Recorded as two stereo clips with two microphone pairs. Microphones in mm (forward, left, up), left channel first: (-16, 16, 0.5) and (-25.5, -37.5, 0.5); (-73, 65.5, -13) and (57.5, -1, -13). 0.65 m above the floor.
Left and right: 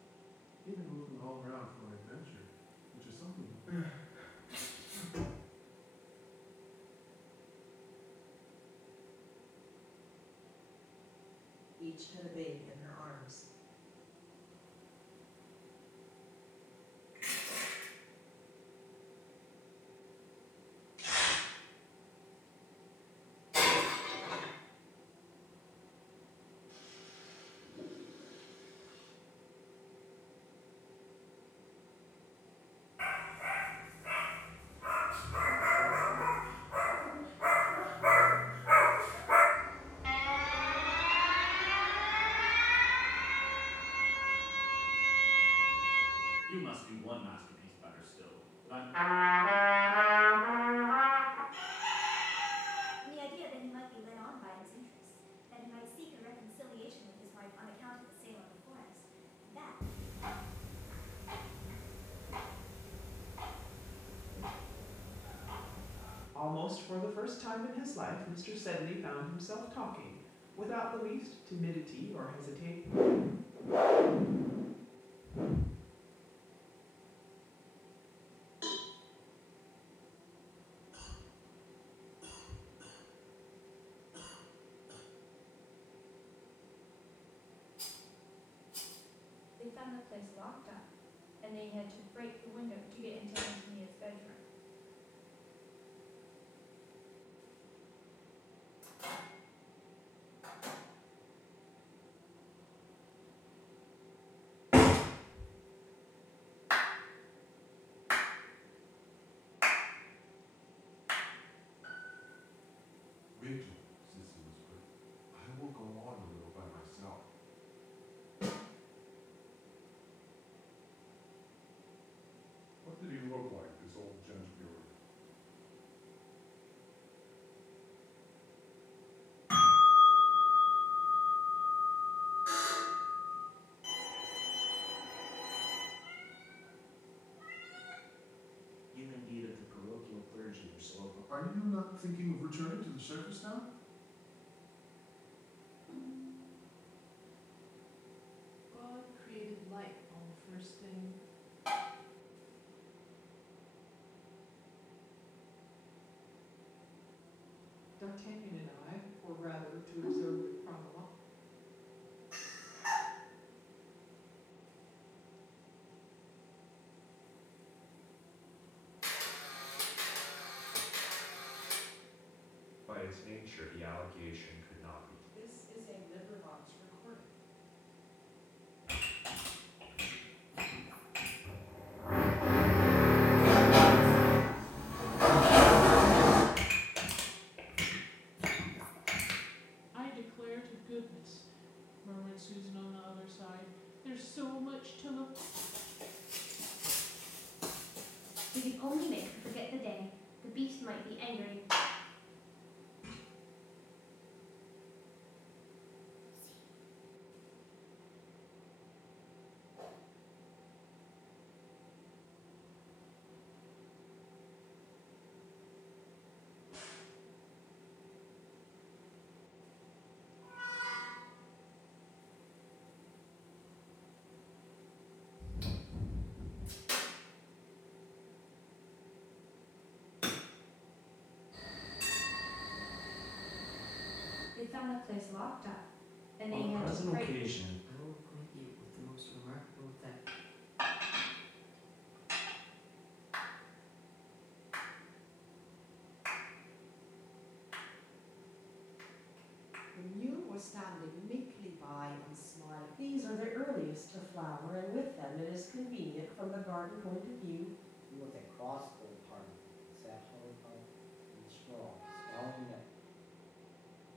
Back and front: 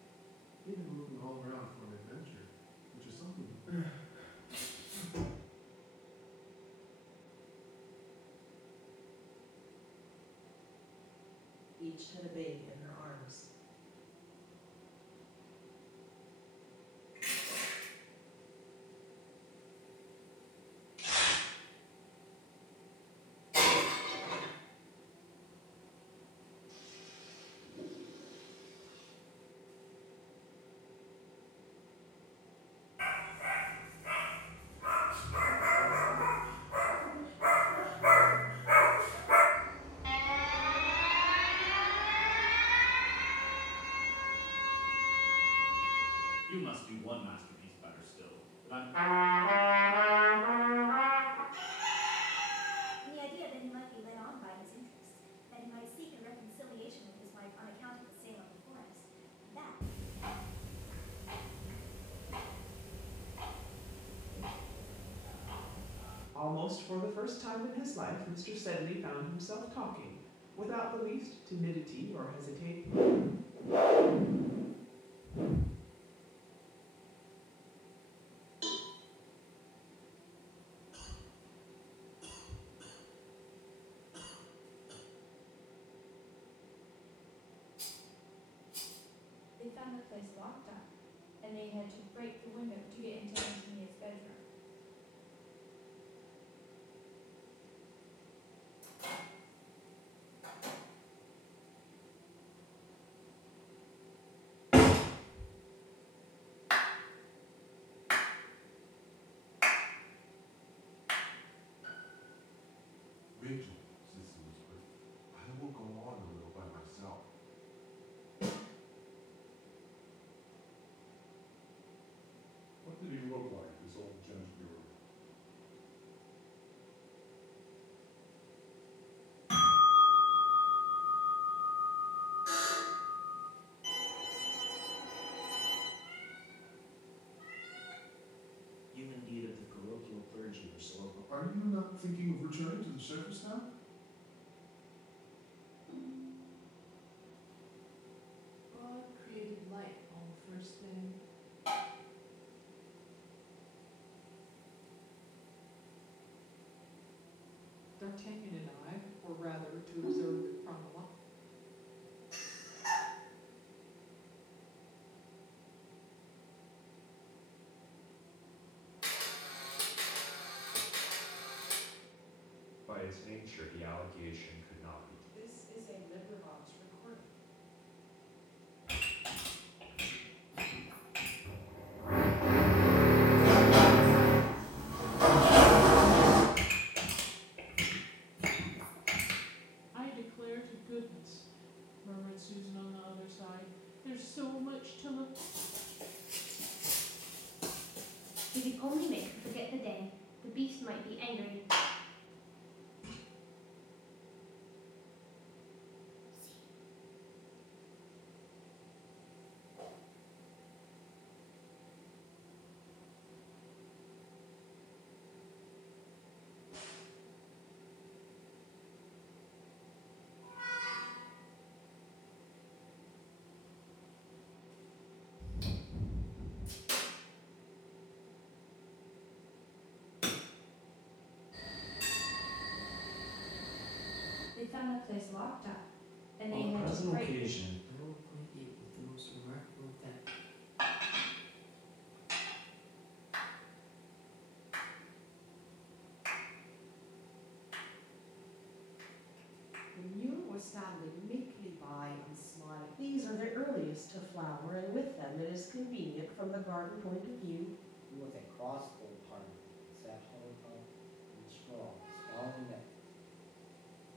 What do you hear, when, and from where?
0.6 s a man speaking: 70° left, 1.4 m
3.7 s crying: 175° right, 1.6 m
5.1 s knocking: 175° right, 1.5 m
11.8 s a woman speaking: 105° right, 0.7 m
17.1 s crushing: 65° right, 1.4 m
21.0 s tearing paper: 105° left, 0.9 m
23.5 s breaking glass: 165° left, 1.6 m
26.7 s a toilet flushing: 35° left, 0.7 m
33.0 s a dog barking: 150° left, 1.4 m
39.5 s an alarm: 50° right, 0.8 m
46.5 s a man speaking: 165° right, 1.3 m
48.9 s a trumpet: straight behind, 1.9 m
51.5 s a bird: 45° left, 0.6 m
53.0 s a woman speaking: 160° right, 0.8 m
59.8 s ticking: 105° right, 0.7 m
66.3 s a woman speaking: 20° left, 0.7 m
72.8 s a whoosh: 115° left, 0.9 m
78.6 s a cowbell: 60° right, 0.7 m
80.9 s a cough: 120° right, 0.7 m
87.8 s a rattle: 145° left, 1.4 m
89.6 s a woman speaking: 165° left, 1.7 m
93.3 s tearing paper: 165° right, 1.6 m
98.8 s a microwave: 155° left, 1.5 m
104.7 s a door slam: 125° right, 0.9 m
106.7 s a clap: 130° right, 0.9 m
111.8 s a piano: 125° left, 1.2 m
113.4 s a man speaking: 50° right, 1.2 m
118.4 s a snare drum: 150° left, 1.5 m
122.8 s a man speaking: 175° left, 1.3 m
129.5 s a bell: 120° left, 1.4 m
132.5 s a buzzer: 140° left, 1.8 m
133.8 s a violin: straight behind, 1.2 m
136.0 s a cat meowing: 150° right, 0.7 m
138.9 s a man speaking: 175° right, 1.8 m
141.3 s a man speaking: 160° left, 1.3 m
145.9 s a ringtone: straight behind, 1.3 m
148.7 s a woman speaking: 10° left, 0.6 m
151.7 s tapping: 175° right, 0.9 m
158.0 s a woman speaking: 70° left, 0.8 m
160.0 s a ringtone: 140° left, 1.8 m
162.3 s breathing: 160° right, 1.1 m
169.0 s a camera shutter: 95° left, 0.8 m
172.9 s a man speaking: 155° right, 0.7 m
175.3 s a woman speaking: 100° left, 1.1 m
178.9 s a pop: 130° right, 1.0 m
181.4 s a drill: 140° left, 1.6 m
183.4 s a sliding door: 30° left, 0.8 m
186.5 s a pop: 15° right, 0.5 m
189.9 s a woman speaking: 150° left, 0.5 m
195.3 s running footsteps: 20° left, 0.9 m; by 199.5 s straight behind, 1.8 m
198.5 s a woman speaking: 40° left, 0.7 m
201.7 s a clap: straight behind, 1.6 m
203.0 s a splash: 35° left, 1.1 m
206.3 s whispering: 115° right, 0.6 m
209.8 s a whoosh: 105° right, 0.6 m
216.7 s a crack: 20° right, 1.0 m
220.4 s a squeak: 170° left, 1.7 m
225.4 s chewing: 155° right, 1.5 m
226.9 s a clap: 155° left, 0.9 m
230.2 s breaking glass: 145° left, 0.9 m
231.5 s a bell: straight behind, 1.8 m
234.6 s a woman speaking: 160° right, 1.5 m
236.5 s a man speaking: 5° left, 0.7 m
237.8 s a man speaking: 160° left, 1.7 m
240.3 s dishes clattering: 95° right, 0.5 m
243.3 s a clap: 150° left, 1.7 m
249.9 s a woman speaking: 155° right, 0.6 m
253.0 s a woman speaking: 165° left, 1.4 m
258.1 s a man speaking: 135° right, 0.8 m
261.8 s a squeak: straight behind, 0.8 m